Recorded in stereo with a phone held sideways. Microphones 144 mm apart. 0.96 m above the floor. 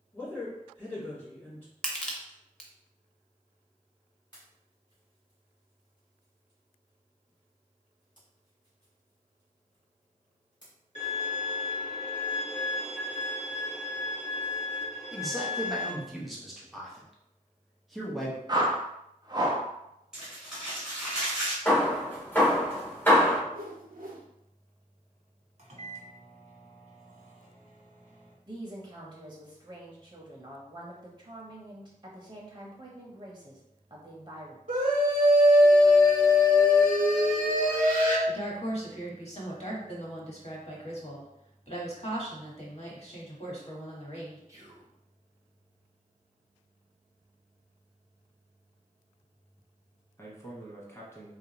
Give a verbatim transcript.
Whether pedagogy and exactly my own views, Mister Boffin. Here, Webb. These encounters with strange children are one of the charming and, at the same time, poignant graces of the environment. The dark horse appeared to be somewhat darker than the one described by Griswold, but I was cautioned that they might exchange a horse for one on the range. You. I informed them of Captain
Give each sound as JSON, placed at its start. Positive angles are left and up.
{"t": 0.1, "sound": "a man speaking", "side_deg": 15, "distance_m": 1.9}
{"t": 1.8, "sound": "crushing", "side_deg": 5, "distance_m": 0.7}
{"t": 4.3, "sound": "a pop", "side_deg": 35, "distance_m": 1.9}
{"t": 10.9, "sound": "a violin", "side_deg": 50, "distance_m": 1.6}
{"t": 15.1, "sound": "a man speaking", "side_deg": 0, "distance_m": 0.8}
{"t": 18.5, "sound": "a whoosh", "side_deg": -30, "distance_m": 0.6}
{"t": 20.1, "sound": "crumpling", "side_deg": -5, "distance_m": 1.7}
{"t": 21.6, "sound": "hammering", "side_deg": 15, "distance_m": 1.3}
{"t": 23.5, "sound": "a whoosh", "side_deg": -75, "distance_m": 0.6}
{"t": 25.6, "sound": "a microwave", "side_deg": -55, "distance_m": 1.0}
{"t": 28.5, "sound": "a woman speaking", "side_deg": -35, "distance_m": 0.7}
{"t": 34.7, "sound": "a scream", "side_deg": -65, "distance_m": 0.8}
{"t": 38.3, "sound": "a woman speaking", "side_deg": 45, "distance_m": 1.2}
{"t": 44.5, "sound": "whispering", "side_deg": -20, "distance_m": 1.1}
{"t": 50.2, "sound": "a man speaking", "side_deg": 20, "distance_m": 1.0}